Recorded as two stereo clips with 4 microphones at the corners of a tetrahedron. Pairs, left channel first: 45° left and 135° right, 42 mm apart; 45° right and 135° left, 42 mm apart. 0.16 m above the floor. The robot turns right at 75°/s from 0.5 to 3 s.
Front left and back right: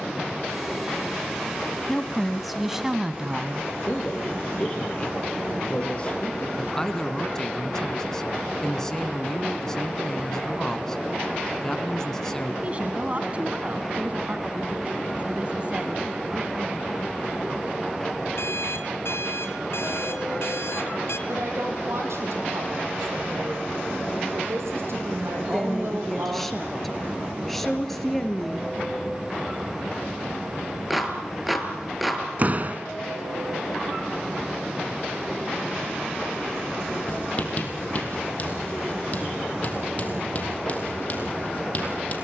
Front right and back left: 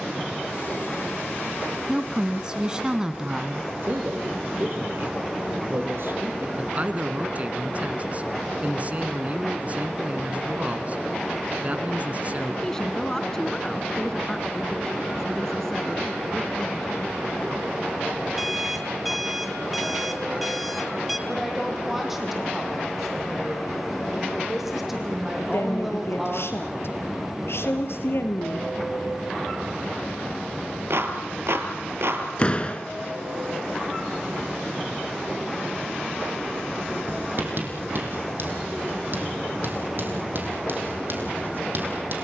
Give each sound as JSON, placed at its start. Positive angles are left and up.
{"t": 1.9, "sound": "a woman speaking", "azimuth_deg": 90, "distance_m": 1.0}
{"t": 3.8, "sound": "a man speaking", "azimuth_deg": 105, "distance_m": 3.0}
{"t": 6.6, "sound": "a man speaking", "azimuth_deg": 110, "distance_m": 1.6}
{"t": 12.6, "sound": "a woman speaking", "azimuth_deg": -115, "distance_m": 1.1}
{"t": 18.4, "sound": "an alarm clock", "azimuth_deg": 45, "distance_m": 1.4}
{"t": 21.3, "sound": "a woman speaking", "azimuth_deg": -145, "distance_m": 5.0}
{"t": 25.5, "sound": "a woman speaking", "azimuth_deg": -40, "distance_m": 3.0}
{"t": 30.9, "sound": "a clap", "azimuth_deg": 135, "distance_m": 2.5}
{"t": 32.4, "sound": "a door slam", "azimuth_deg": -100, "distance_m": 1.7}
{"t": 37.1, "sound": "writing", "azimuth_deg": 95, "distance_m": 4.0}